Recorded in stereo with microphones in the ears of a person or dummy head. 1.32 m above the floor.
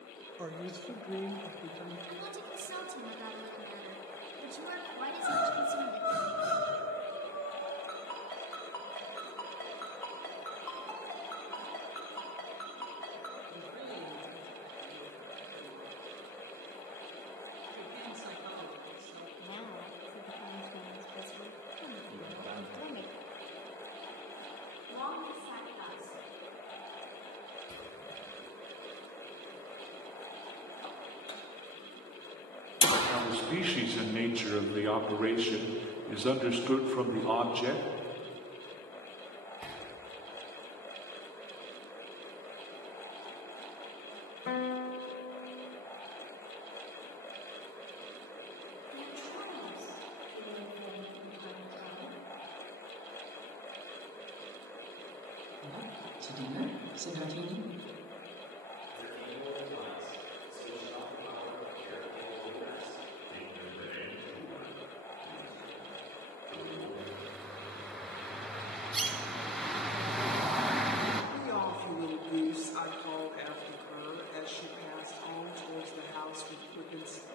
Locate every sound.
0.4 s a woman speaking: 10° right (ahead or behind), 0.8 m; by 2.0 s 30° left (ahead or behind), 1.3 m
2.1 s a woman speaking: 40° right (ahead or behind), 0.7 m
5.0 s crying: 70° left (ahead or behind), 3.5 m
7.9 s a ringtone: 10° left (ahead or behind), 1.5 m
13.5 s a woman speaking: 55° right (ahead or behind), 1.0 m
19.4 s a woman speaking: 30° left (ahead or behind), 0.7 m
22.1 s a man speaking: 40° right (ahead or behind), 1.2 m
24.9 s a woman speaking: 90° left, 1.9 m
27.7 s a door slam: 25° left (ahead or behind), 0.8 m
33.1 s a man speaking: 5° right (ahead or behind), 1.1 m
39.6 s a door slam: 10° right (ahead or behind), 1.2 m
44.5 s a guitar: 50° left (ahead or behind), 0.7 m
48.9 s a woman speaking: 55° left (ahead or behind), 3 m
55.6 s a woman speaking: 25° right (ahead or behind), 2.5 m
58.9 s a man speaking: 50° left (ahead or behind), 4.5 m
63.3 s a man speaking: 20° left (ahead or behind), 3 m
67.0 s a bird: centre (ahead or behind), 0.8 m
71.3 s a woman speaking: 60° left (ahead or behind), 1.1 m